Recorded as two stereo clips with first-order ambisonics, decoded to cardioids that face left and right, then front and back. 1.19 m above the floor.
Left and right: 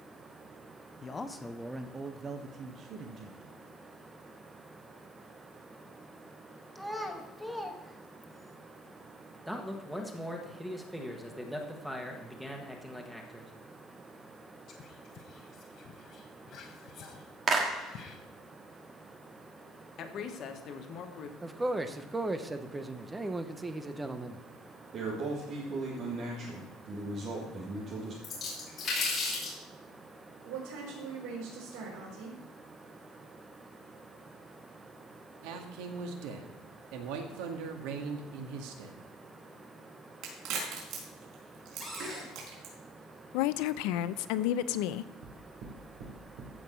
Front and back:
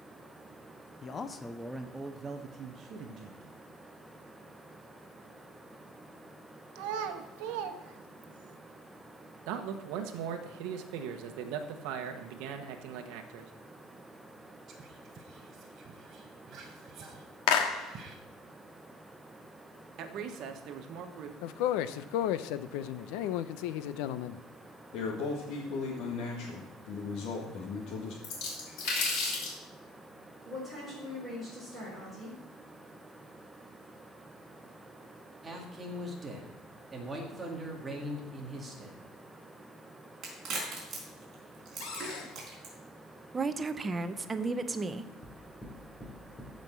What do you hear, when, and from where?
1.0 s a man speaking: 35° left, 0.6 m; by 3.6 s 135° right, 1.2 m
6.8 s a child speaking: straight behind, 1.1 m
9.5 s a man speaking: 175° right, 1.1 m
14.7 s whispering: 130° left, 1.0 m
17.5 s a clap: 25° right, 1.8 m
20.0 s a woman speaking: 140° left, 1.3 m
21.4 s a man speaking: 10° right, 0.7 m
24.9 s a man speaking: 35° right, 1.9 m
28.2 s a splash: 25° left, 4.5 m
30.4 s a woman speaking: 95° right, 4.5 m
35.4 s a man speaking: 105° right, 1.9 m
40.2 s a crack: 120° right, 4 m
41.8 s a cupboard door: 10° right, 3.5 m
43.3 s a woman speaking: 105° left, 0.6 m
45.2 s knocking: 75° right, 2.5 m